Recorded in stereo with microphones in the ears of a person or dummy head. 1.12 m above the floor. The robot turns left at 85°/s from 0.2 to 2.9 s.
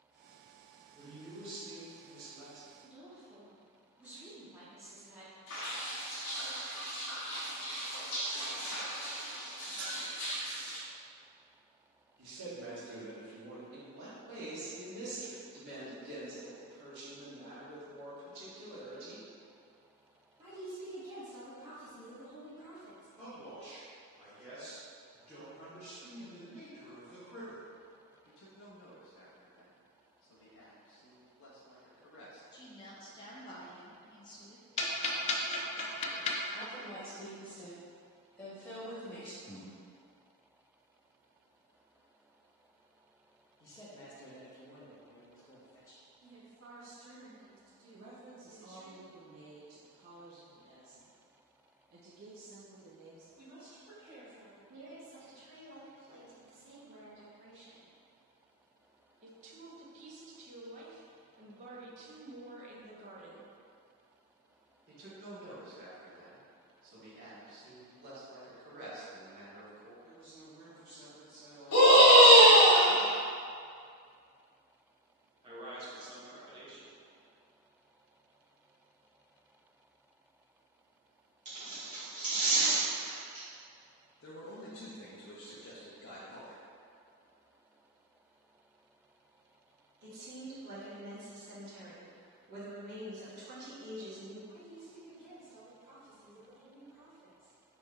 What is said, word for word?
Were you asleep, Miss Lattie? No, I thought I was reading by Missus Wright. He said, Master, that if you weren't in what ways in this demanded Denzel, Persian and matter with more particularity. Why do you speak against all the prophecies of the holy prophets? Hogwash, I guess. Don't understand the nature of the critter. He took no notice after that, so the act seemed less like a rest. She knelt stand by him and stood. After my sleep was in, then fell with me. He said, Master, that if you wanted it, he was going to fetch you. He had far sterner things to do. Reference is often made to college and medicine, and to give simply the names. We must prepare for it. Mary set a tray-like plate with the same red decoration. Give two of the pieces to your wife, and Barbie two more in the garden. He took no notice after that, so the act seemed less like a caress than a matter of course. There was no room for separate silence. There were only two things which suggested Guy Pollock. It seemed like an immense cemetery, where the remains of twenty ages knew. Why do you speak against all the prophecies of the holy prophets?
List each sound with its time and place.
0.9 s a man speaking: 10° left, 1.7 m; by 2.7 s 135° right, 1.7 m
2.8 s a woman speaking: 10° right (ahead or behind), 0.9 m; by 5.4 s 5° right (ahead or behind), 0.9 m
5.5 s dripping: 85° left, 0.8 m
9.8 s a bell: 55° right (ahead or behind), 0.8 m
12.2 s a man speaking: 65° right (ahead or behind), 1.9 m
13.7 s a woman speaking: 65° right (ahead or behind), 1.8 m
20.4 s a woman speaking: 25° right (ahead or behind), 2.0 m
23.2 s a man speaking: 5° left (ahead or behind), 1.1 m
28.2 s a man speaking: 70° left (ahead or behind), 1.0 m
32.5 s a woman speaking: 25° left (ahead or behind), 0.6 m
34.8 s ticking: 35° left (ahead or behind), 0.5 m
36.5 s a woman speaking: 10° left (ahead or behind), 1.1 m
39.5 s breathing: 5° left (ahead or behind), 0.6 m
43.6 s a man speaking: 25° left (ahead or behind), 0.6 m
46.2 s a woman speaking: 75° right (ahead or behind), 1.1 m
47.9 s a woman speaking: 45° right (ahead or behind), 0.5 m
53.4 s a woman speaking: 25° right (ahead or behind), 1.7 m
54.7 s a woman speaking: 65° right (ahead or behind), 1.3 m
59.2 s a woman speaking: 40° right (ahead or behind), 0.8 m
64.9 s a man speaking: 50° right (ahead or behind), 1.4 m
70.0 s a woman speaking: 15° right (ahead or behind), 1.7 m
71.7 s a scream: 80° left, 1.2 m
75.4 s a man speaking: 20° right (ahead or behind), 0.8 m
81.5 s tearing paper: 40° right (ahead or behind), 1.2 m
84.2 s a man speaking: 55° left (ahead or behind), 0.5 m
90.0 s a woman speaking: 55° right (ahead or behind), 1.6 m
94.5 s a woman speaking: 30° right (ahead or behind), 1.7 m